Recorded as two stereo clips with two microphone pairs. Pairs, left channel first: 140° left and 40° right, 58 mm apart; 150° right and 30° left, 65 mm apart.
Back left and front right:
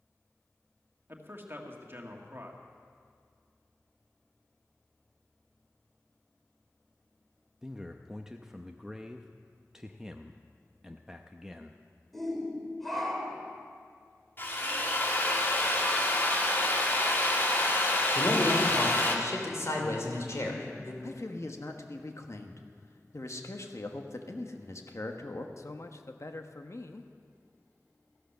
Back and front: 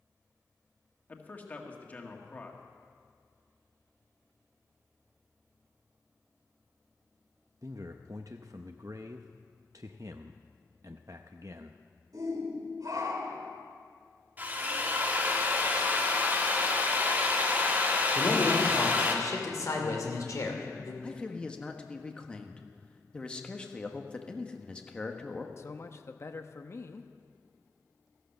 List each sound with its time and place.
1.1 s a man speaking: 85° right, 1.6 m
7.6 s a man speaking: 40° left, 0.5 m
12.1 s a shout: 50° left, 2.5 m
14.4 s a drill: 90° left, 1.7 m
18.1 s a man speaking: 175° left, 2.5 m
21.0 s a man speaking: 135° left, 1.2 m
25.6 s a man speaking: 165° left, 0.9 m